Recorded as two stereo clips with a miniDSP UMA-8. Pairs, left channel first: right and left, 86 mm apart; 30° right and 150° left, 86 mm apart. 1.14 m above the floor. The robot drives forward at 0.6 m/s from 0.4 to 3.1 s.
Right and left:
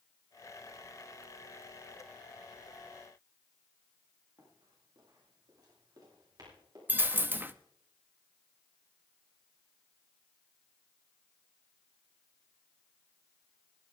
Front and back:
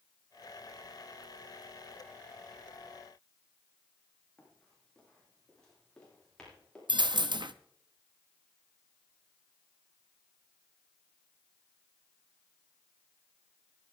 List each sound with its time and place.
4.4 s running footsteps: 50° left, 8.5 m
6.9 s a dropped coin: 155° left, 0.7 m